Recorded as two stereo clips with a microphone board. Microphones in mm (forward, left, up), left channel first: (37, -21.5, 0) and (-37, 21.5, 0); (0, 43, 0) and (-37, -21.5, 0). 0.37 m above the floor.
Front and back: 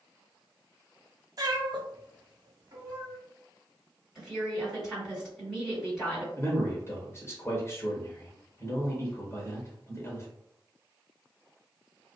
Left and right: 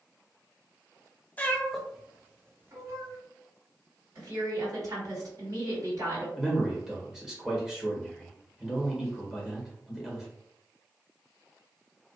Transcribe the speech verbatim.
The fury of the tempest immediately died. The memory of dogs is quite extraordinary, and only equalled by that of the elephant.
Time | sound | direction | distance
1.4 | a cat meowing | 125° left | 0.5 m
4.2 | a woman speaking | 115° right | 1.9 m
6.4 | a man speaking | 45° right | 1.0 m